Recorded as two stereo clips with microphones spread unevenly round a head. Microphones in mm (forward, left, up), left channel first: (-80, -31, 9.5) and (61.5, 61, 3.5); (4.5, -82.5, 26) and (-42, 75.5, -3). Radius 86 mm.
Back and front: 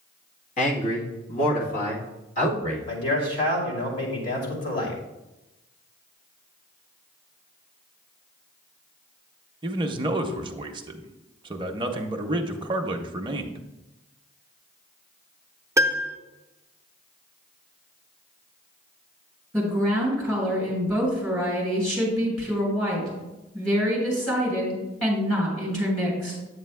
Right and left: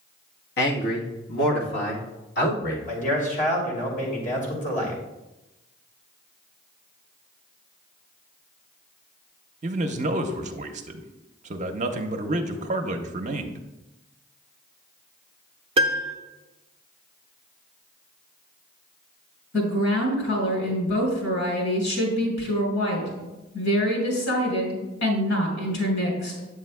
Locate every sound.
0.6 s a man speaking: 95° right, 1.3 m; by 2.8 s 100° right, 3 m
2.9 s a man speaking: 120° right, 2.5 m
9.6 s a man speaking: 90° left, 0.6 m
15.8 s a piano: 80° left, 0.7 m
19.5 s a woman speaking: 60° right, 3.5 m